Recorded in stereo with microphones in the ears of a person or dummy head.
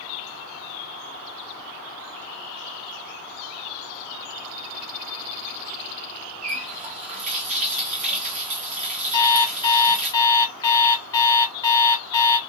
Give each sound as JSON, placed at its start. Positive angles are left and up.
{"t": 6.4, "sound": "a running tap", "side_deg": -40, "distance_m": 0.8}
{"t": 9.1, "sound": "an alarm clock", "side_deg": 15, "distance_m": 0.7}